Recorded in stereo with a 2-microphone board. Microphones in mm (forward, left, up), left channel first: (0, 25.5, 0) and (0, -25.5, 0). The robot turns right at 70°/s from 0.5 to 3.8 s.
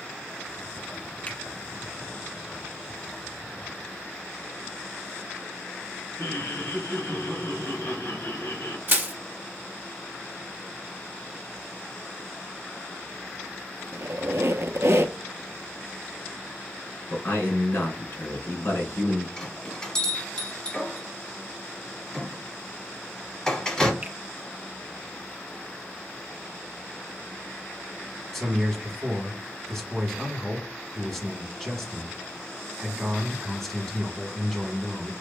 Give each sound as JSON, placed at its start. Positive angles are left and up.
{"t": 1.3, "sound": "a finger snap", "side_deg": 25, "distance_m": 1.4}
{"t": 6.2, "sound": "laughter", "side_deg": 50, "distance_m": 2.5}
{"t": 8.9, "sound": "crushing", "side_deg": -40, "distance_m": 1.0}
{"t": 13.9, "sound": "a squeak", "side_deg": -60, "distance_m": 0.5}
{"t": 17.1, "sound": "a man speaking", "side_deg": 45, "distance_m": 2.5}
{"t": 19.4, "sound": "a bell", "side_deg": 15, "distance_m": 1.1}
{"t": 24.0, "sound": "a finger snap", "side_deg": -35, "distance_m": 1.6}
{"t": 28.3, "sound": "a man speaking", "side_deg": 10, "distance_m": 1.2}